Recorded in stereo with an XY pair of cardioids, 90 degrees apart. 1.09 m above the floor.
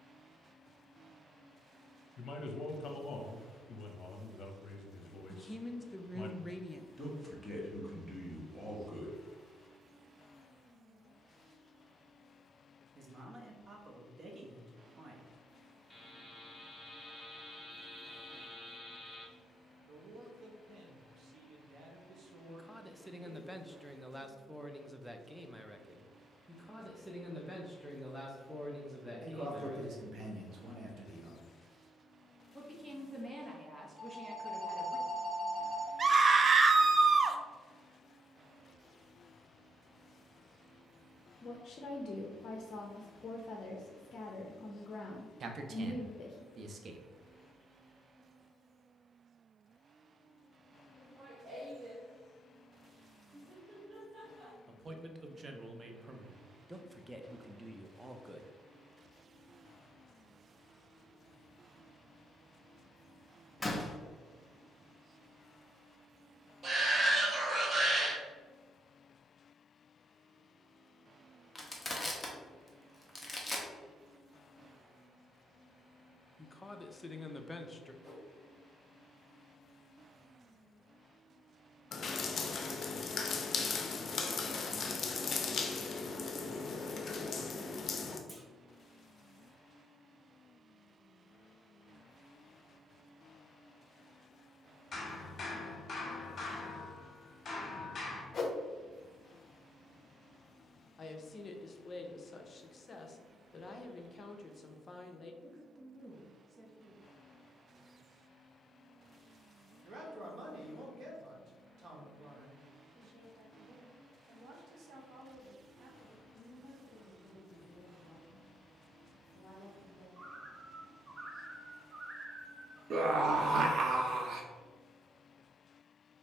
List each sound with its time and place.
2.2 s a man speaking: 65° left, 0.9 m
5.3 s a woman speaking: 15° left, 0.5 m
7.0 s a man speaking: straight ahead, 1.4 m
12.9 s a man speaking: 45° right, 1.2 m
15.9 s a buzzer: 5° left, 1.3 m
19.9 s a man speaking: 70° right, 1.1 m
22.5 s a man speaking: 5° right, 0.6 m
26.5 s a man speaking: straight ahead, 0.8 m
29.2 s a man speaking: 65° right, 1.2 m
32.5 s a woman speaking: 20° right, 1.3 m
34.0 s a phone ringing: 10° right, 1.9 m
36.0 s a scream: 45° right, 0.6 m
41.4 s a woman speaking: 50° left, 0.7 m
45.4 s a man speaking: 55° right, 0.6 m
51.0 s laughter: 25° right, 1.2 m
54.7 s a man speaking: 40° right, 0.7 m
56.7 s a man speaking: 10° right, 0.6 m
63.6 s a door slam: 20° left, 0.8 m
66.6 s a shout: 40° right, 1.4 m
71.5 s crushing: 10° left, 1.1 m
76.4 s a man speaking: 20° left, 0.6 m
78.0 s a whoosh: 20° right, 1.8 m
81.9 s dripping: 50° left, 0.7 m
88.3 s a clunk: 25° right, 0.8 m
94.9 s hammering: 45° left, 1.7 m
98.3 s a whoosh: 45° left, 0.7 m
101.0 s a woman speaking: 45° left, 0.7 m
105.4 s a woman speaking: 30° right, 1.3 m
109.8 s a man speaking: 55° right, 1.5 m
113.0 s a woman speaking: 70° right, 1.0 m
116.3 s a woman speaking: 45° left, 1.5 m
120.2 s a bird: 35° right, 0.9 m
122.9 s a scream: 65° right, 0.7 m